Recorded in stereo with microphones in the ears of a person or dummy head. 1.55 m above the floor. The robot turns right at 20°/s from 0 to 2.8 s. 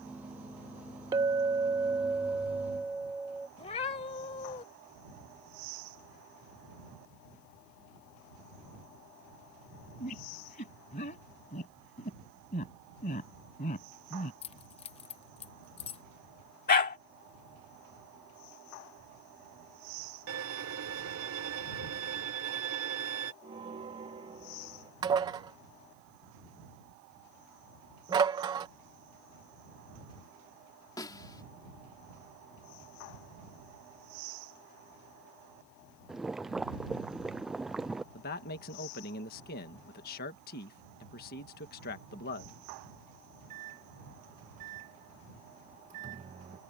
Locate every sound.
1.1 s a clink: 35° right; by 3.5 s 5° right
3.6 s a cat meowing: 35° left (ahead or behind)
10.0 s a squeak: 35° left (ahead or behind)
14.4 s keys jangling: 35° left (ahead or behind)
16.7 s a dog barking: 50° left (ahead or behind)
20.3 s a violin: 70° right (ahead or behind)
23.4 s a bell: 25° right (ahead or behind)
25.0 s dishes clattering: 20° right (ahead or behind)
31.0 s a snare drum: 20° left (ahead or behind)
36.1 s boiling: centre (ahead or behind)
38.1 s a man speaking: 50° left (ahead or behind)
43.5 s a microwave: 40° right (ahead or behind)